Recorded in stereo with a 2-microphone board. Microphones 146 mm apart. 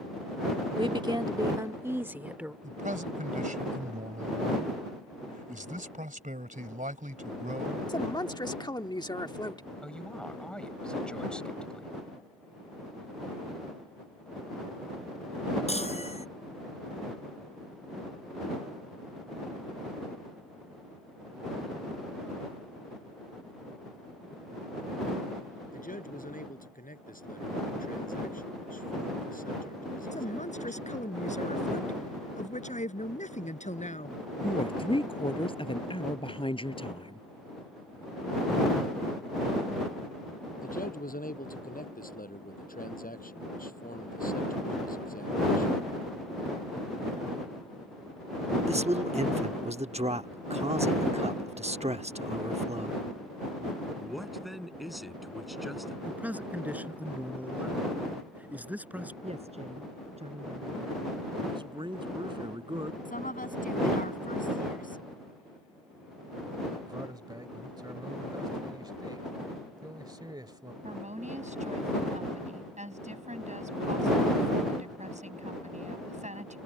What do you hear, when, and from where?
0.8 s a woman speaking: 35° right (ahead or behind); by 2.5 s 10° right (ahead or behind)
2.6 s a man speaking: 65° right (ahead or behind)
7.9 s a man speaking: 30° left (ahead or behind)
9.8 s a woman speaking: 5° left (ahead or behind)
15.7 s a chime: 50° left (ahead or behind)
25.7 s a man speaking: 70° left (ahead or behind)
30.1 s a man speaking: 55° left (ahead or behind)
34.4 s a woman speaking: 35° left (ahead or behind)
40.6 s a man speaking: 75° left (ahead or behind)
48.7 s a man speaking: 45° right (ahead or behind)
54.0 s a man speaking: centre (ahead or behind)
56.0 s a man speaking: 10° right (ahead or behind)
59.2 s a woman speaking: 45° right (ahead or behind)
61.5 s a man speaking: 35° right (ahead or behind)
63.0 s a woman speaking: 70° left (ahead or behind)
66.9 s a man speaking: 30° right (ahead or behind)
70.8 s a woman speaking: 55° right (ahead or behind)